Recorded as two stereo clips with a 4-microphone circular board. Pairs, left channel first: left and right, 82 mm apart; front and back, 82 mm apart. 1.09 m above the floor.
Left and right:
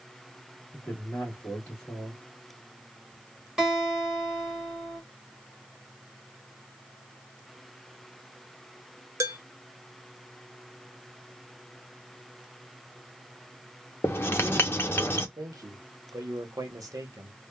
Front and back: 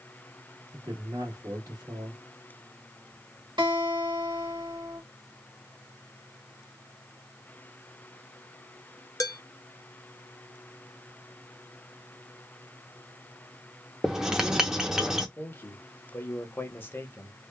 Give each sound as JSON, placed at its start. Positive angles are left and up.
{"t": 0.7, "sound": "a man speaking", "azimuth_deg": 155, "distance_m": 1.5}
{"t": 3.6, "sound": "a guitar", "azimuth_deg": -175, "distance_m": 1.6}
{"t": 9.2, "sound": "dishes clattering", "azimuth_deg": -40, "distance_m": 0.6}
{"t": 14.0, "sound": "writing", "azimuth_deg": 105, "distance_m": 0.7}
{"t": 15.4, "sound": "a man speaking", "azimuth_deg": -55, "distance_m": 1.1}